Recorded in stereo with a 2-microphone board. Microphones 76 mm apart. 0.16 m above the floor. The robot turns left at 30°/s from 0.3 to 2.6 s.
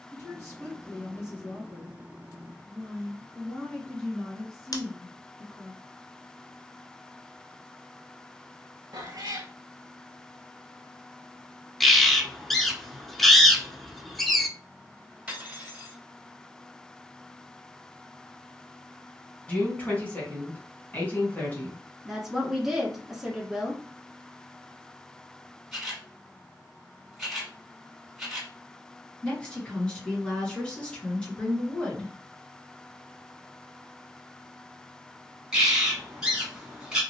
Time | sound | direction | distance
0.1 | a woman speaking | 90° left | 1.8 m
4.7 | scissors | 55° left (ahead or behind) | 0.6 m
8.9 | a cat meowing | 50° right (ahead or behind) | 0.7 m
11.8 | a bird | 5° left (ahead or behind) | 0.6 m
15.3 | cutlery clinking | 15° right (ahead or behind) | 1.7 m
19.5 | a woman speaking | 25° left (ahead or behind) | 1.7 m
22.1 | a woman speaking | 5° right (ahead or behind) | 1.5 m
25.7 | a camera shutter | 5° right (ahead or behind) | 1.9 m
29.2 | a woman speaking | 10° left (ahead or behind) | 1.8 m
35.5 | a bird | 10° right (ahead or behind) | 1.5 m